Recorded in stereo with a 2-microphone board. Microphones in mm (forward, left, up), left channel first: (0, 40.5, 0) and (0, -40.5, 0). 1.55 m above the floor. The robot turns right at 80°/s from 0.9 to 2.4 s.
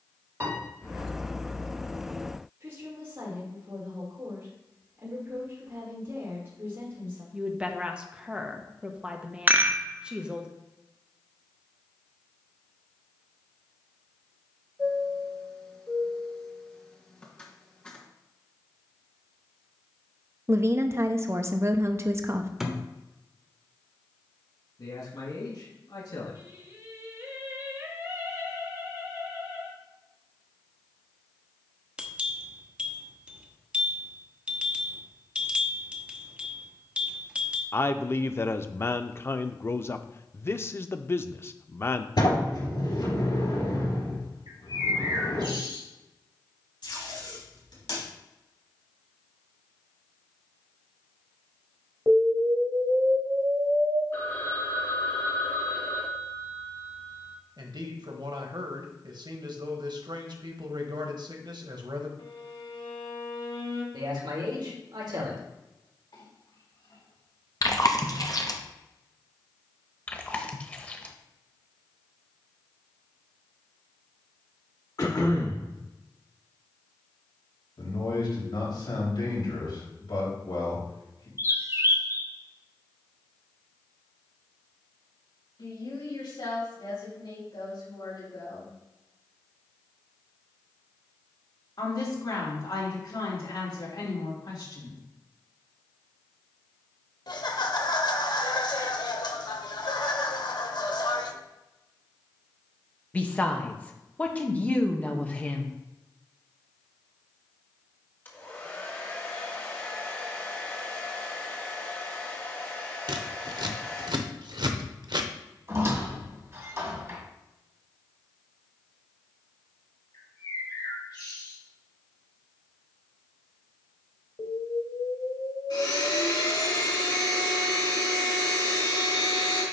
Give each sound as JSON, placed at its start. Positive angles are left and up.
{"t": 0.4, "sound": "a piano", "side_deg": -35, "distance_m": 3.5}
{"t": 2.6, "sound": "a woman speaking", "side_deg": -40, "distance_m": 2.5}
{"t": 7.3, "sound": "a woman speaking", "side_deg": -10, "distance_m": 1.1}
{"t": 9.5, "sound": "a rattle", "side_deg": -25, "distance_m": 0.6}
{"t": 14.8, "sound": "a chime", "side_deg": 15, "distance_m": 1.4}
{"t": 20.5, "sound": "a woman speaking", "side_deg": -35, "distance_m": 0.6}
{"t": 22.6, "sound": "a thud", "side_deg": -5, "distance_m": 1.3}
{"t": 24.8, "sound": "a man speaking", "side_deg": 70, "distance_m": 2.5}
{"t": 26.4, "sound": "singing", "side_deg": -35, "distance_m": 1.5}
{"t": 32.0, "sound": "a bell", "side_deg": -15, "distance_m": 1.0}
{"t": 37.7, "sound": "a man speaking", "side_deg": 30, "distance_m": 0.5}
{"t": 42.2, "sound": "a sliding door", "side_deg": 70, "distance_m": 3.5}
{"t": 44.5, "sound": "a bird", "side_deg": -75, "distance_m": 2.5}
{"t": 46.8, "sound": "tape being pulled", "side_deg": 80, "distance_m": 3.5}
{"t": 52.1, "sound": "an explosion", "side_deg": -40, "distance_m": 1.8}
{"t": 54.1, "sound": "a phone ringing", "side_deg": 35, "distance_m": 1.7}
{"t": 57.6, "sound": "a man speaking", "side_deg": -75, "distance_m": 1.3}
{"t": 62.2, "sound": "a violin", "side_deg": 85, "distance_m": 1.8}
{"t": 63.9, "sound": "a man speaking", "side_deg": -70, "distance_m": 2.5}
{"t": 66.1, "sound": "a clink", "side_deg": 80, "distance_m": 4.0}
{"t": 67.6, "sound": "chewing", "side_deg": 55, "distance_m": 0.8}
{"t": 70.1, "sound": "chewing", "side_deg": 20, "distance_m": 0.9}
{"t": 75.0, "sound": "throat clearing", "side_deg": 50, "distance_m": 1.5}
{"t": 77.8, "sound": "a man speaking", "side_deg": 90, "distance_m": 4.0}
{"t": 81.4, "sound": "a bird", "side_deg": -35, "distance_m": 0.8}
{"t": 85.6, "sound": "a woman speaking", "side_deg": 85, "distance_m": 4.0}
{"t": 91.8, "sound": "a woman speaking", "side_deg": 80, "distance_m": 3.5}
{"t": 97.3, "sound": "laughter", "side_deg": 65, "distance_m": 1.2}
{"t": 103.1, "sound": "a woman speaking", "side_deg": 20, "distance_m": 1.2}
{"t": 108.2, "sound": "a hair dryer", "side_deg": 30, "distance_m": 1.8}
{"t": 113.1, "sound": "scissors", "side_deg": -75, "distance_m": 0.8}
{"t": 115.7, "sound": "a squeak", "side_deg": -35, "distance_m": 2.0}
{"t": 120.1, "sound": "a bird", "side_deg": 70, "distance_m": 4.0}
{"t": 124.4, "sound": "an explosion", "side_deg": 70, "distance_m": 2.5}
{"t": 125.7, "sound": "a blender", "side_deg": 80, "distance_m": 4.0}